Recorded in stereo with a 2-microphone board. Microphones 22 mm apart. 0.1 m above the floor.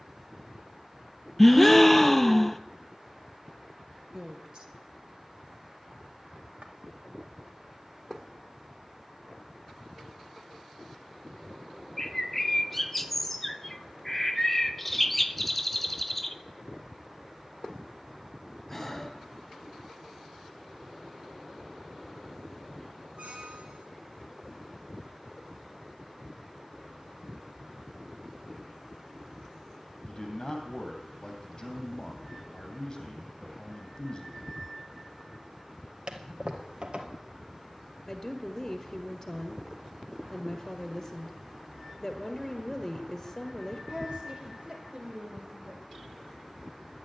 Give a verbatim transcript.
Did not work like the German mark, our reasoning, but our enthusiasm. I do believe, he went on, and my father listened, that Wandering Willie is some relation.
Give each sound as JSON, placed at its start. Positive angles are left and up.
{"t": 1.4, "sound": "a gasp", "side_deg": 10, "distance_m": 0.5}
{"t": 4.1, "sound": "a woman speaking", "side_deg": -30, "distance_m": 1.8}
{"t": 6.6, "sound": "footsteps", "side_deg": -80, "distance_m": 2.5}
{"t": 12.0, "sound": "a bird", "side_deg": 10, "distance_m": 0.6}
{"t": 18.7, "sound": "breathing", "side_deg": 15, "distance_m": 1.6}
{"t": 23.2, "sound": "a squeak", "side_deg": -75, "distance_m": 0.9}
{"t": 30.1, "sound": "a man speaking", "side_deg": 35, "distance_m": 3.0}
{"t": 36.1, "sound": "a toilet flushing", "side_deg": -50, "distance_m": 1.6}
{"t": 38.1, "sound": "a woman speaking", "side_deg": 10, "distance_m": 1.5}
{"t": 43.9, "sound": "a woman speaking", "side_deg": -35, "distance_m": 3.0}